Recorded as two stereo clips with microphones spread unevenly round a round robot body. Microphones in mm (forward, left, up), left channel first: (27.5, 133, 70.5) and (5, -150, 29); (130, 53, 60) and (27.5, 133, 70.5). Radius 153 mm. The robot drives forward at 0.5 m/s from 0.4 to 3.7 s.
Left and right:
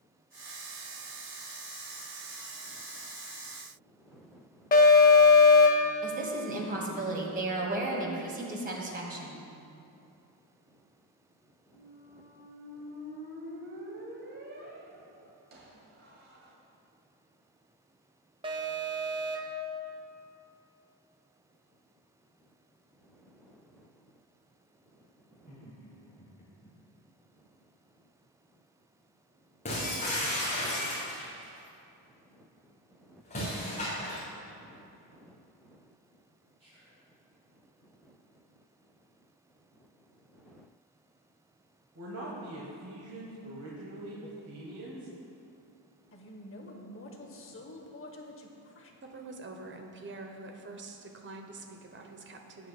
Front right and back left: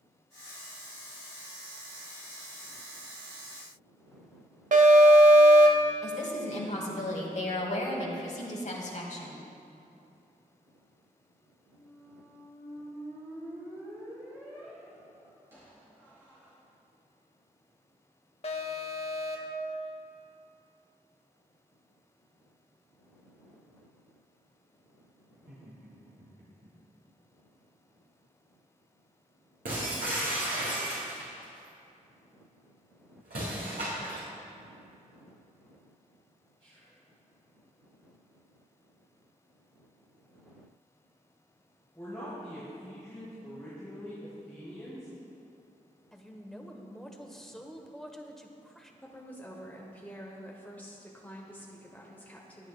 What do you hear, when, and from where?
4.7 s an alarm: 150° left, 1.1 m
6.0 s a woman speaking: 40° right, 2.5 m
11.7 s a squeak: 140° right, 1.7 m
18.4 s an alarm: 30° right, 1.4 m
25.3 s laughter: 150° left, 1.9 m
29.6 s breaking glass: 150° left, 3.5 m
36.6 s whispering: 160° right, 4 m
42.0 s a man speaking: 115° right, 1.8 m
46.1 s a woman speaking: 45° left, 1.5 m
49.0 s a woman speaking: 110° right, 1.1 m